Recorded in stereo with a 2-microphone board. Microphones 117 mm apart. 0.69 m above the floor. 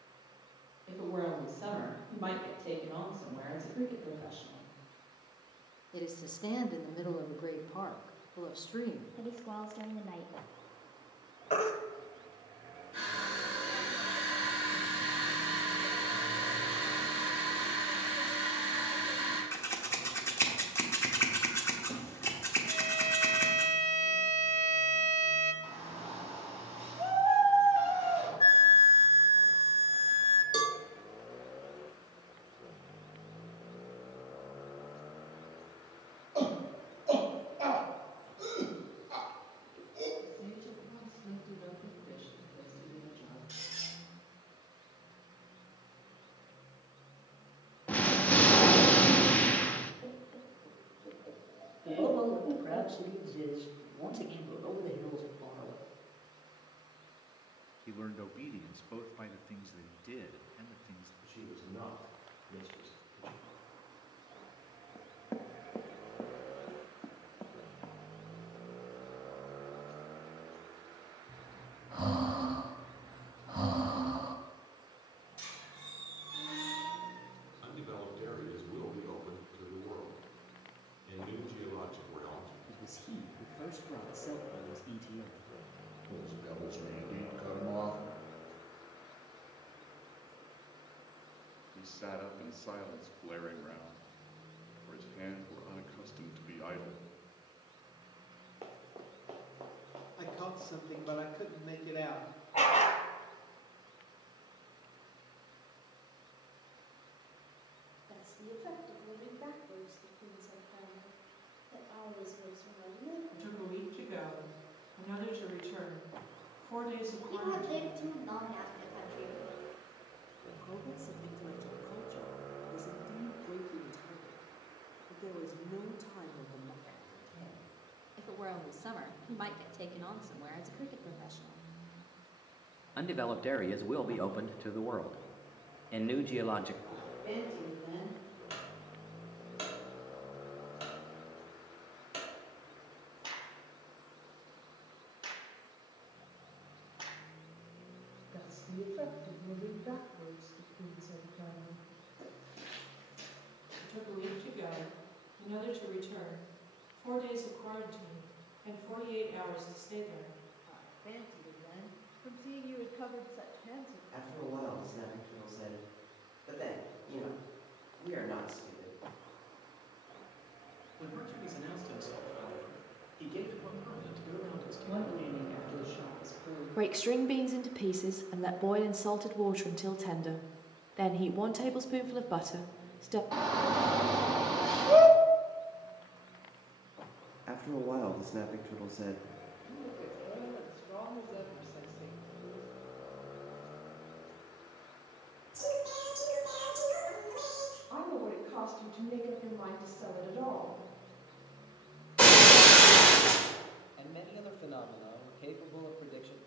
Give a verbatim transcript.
If it were only summer, he might get taken on somewhere as a cricket professional. It is to stand in the middle of a great park, full of streams. Heavy squalls during the night. Above all, let the proud city of Ziz once again rode over the hills and far away. He learned obedience both by the things that he did and the things that she was not mistress of the kitchen. Undeveloped areas will be opened to the world. In new geologic realms, it was he who first brought cell phones into Earth. Those devils may indeed cut him off. He sat up in silence, glaring round, for his hands were unaccustomed to be idle. I caught something, but I couldn't make it out. That's the effect of moving backwards, the queen said calmly. It always moves around me. It took a week to go, another to return. Four days of quarantine. You have lived too long out of the country. The progress of intellectual culture was indeed greatly retarded, but there was no time of the month after ten. If it were only summer, he might get taken on somewhere as a cricket professional. Undeveloped areas will be opened to the world. In new geologic... Fancy it then. That's the effect of moving backwards, the queen said calmly. It took a week to go, another to return. Four days of quarantine, and forty-eight hours to stay there. I fancied it then, from seeing you had covered such handsome... After a while, the snapping turtle said, but then, you know, we are not stupid. When Hercules announced himself, however, he gave him a permit to go around his kingdom. One evening after the shop was closed. Break string beans into pieces and let boil in salted water until tender. Then heat one tablespoonful of butter, stir... After a while, the snapping turtle said, you look as hale and strong as ever, Sexy. I know what it cost you to make up your mind to sell it at all. And many other phenomena were capable of prediction.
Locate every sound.
0.9 s a woman speaking: 60° right (ahead or behind), 1.8 m
5.9 s a woman speaking: 40° left (ahead or behind), 0.7 m
9.2 s a woman speaking: 5° left (ahead or behind), 0.6 m
11.5 s a baby crying: 75° left (ahead or behind), 1.0 m
12.9 s crushing: 60° right (ahead or behind), 3.5 m
19.5 s scissors: 20° left (ahead or behind), 1.0 m
22.6 s a violin: 60° right (ahead or behind), 1.0 m
25.6 s a shout: 65° right (ahead or behind), 2.5 m
28.4 s a flute: 70° left (ahead or behind), 0.8 m
30.5 s a cowbell: 35° left (ahead or behind), 0.9 m
36.4 s a shout: 70° right (ahead or behind), 2.5 m
40.2 s a woman speaking: 15° left (ahead or behind), 3 m
43.5 s a squeak: 80° right, 2 m
47.9 s an explosion: 10° left (ahead or behind), 0.5 m
50.0 s laughter: 10° right (ahead or behind), 0.7 m
51.9 s a man speaking: 45° right (ahead or behind), 1.7 m
57.9 s a man speaking: 10° left (ahead or behind), 0.6 m
61.2 s a man speaking: 65° right (ahead or behind), 3 m
65.0 s knocking: 25° left (ahead or behind), 0.7 m
71.3 s breathing: 40° right (ahead or behind), 0.9 m
75.4 s a squeak: 15° left (ahead or behind), 2.5 m
77.6 s a man speaking: 55° right (ahead or behind), 2 m
82.7 s a man speaking: 25° left (ahead or behind), 0.7 m
86.1 s a man speaking: 45° right (ahead or behind), 1.9 m
91.8 s a man speaking: 5° left (ahead or behind), 1.1 m
98.6 s running footsteps: 70° right (ahead or behind), 1.8 m; by 101.2 s 55° right (ahead or behind), 3 m
100.2 s a man speaking: 35° left (ahead or behind), 1.3 m
102.5 s a dog barking: 85° left, 1.5 m
108.1 s a woman speaking: 50° right (ahead or behind), 2.5 m
113.3 s a woman speaking: 20° right (ahead or behind), 4 m
117.3 s a woman speaking: 55° right (ahead or behind), 2 m
120.5 s a woman speaking: 20° left (ahead or behind), 1.0 m
126.8 s a man speaking: 20° right (ahead or behind), 3.5 m
128.2 s a woman speaking: 30° right (ahead or behind), 0.7 m
133.0 s a man speaking: 15° left (ahead or behind), 0.5 m
136.8 s a woman speaking: 65° right (ahead or behind), 2.5 m
138.5 s a clunk: 65° right (ahead or behind), 3 m
143.2 s a crack: 45° right (ahead or behind), 1.3 m
148.3 s a woman speaking: 25° right (ahead or behind), 1.0 m
152.2 s footsteps: 65° right (ahead or behind), 2.5 m; by 154.8 s 80° right, 4.5 m
153.8 s a woman speaking: 70° right (ahead or behind), 3 m
160.7 s a woman speaking: 20° left (ahead or behind), 1.0 m
164.1 s a man speaking: 40° right (ahead or behind), 3 m
171.0 s a man speaking: 45° right (ahead or behind), 2.5 m
174.8 s a woman speaking: 75° right (ahead or behind), 2 m
176.8 s a woman speaking: 5° right (ahead or behind), 0.5 m
183.3 s a shout: 35° right (ahead or behind), 1.0 m
187.5 s a man speaking: 20° right (ahead or behind), 0.6 m
189.7 s a woman speaking: 30° left (ahead or behind), 1.5 m
195.5 s singing: 70° right (ahead or behind), 3 m
197.9 s a woman speaking: 55° right (ahead or behind), 4 m
202.2 s breaking glass: 10° left (ahead or behind), 1.3 m
204.0 s a man speaking: 60° left (ahead or behind), 1.0 m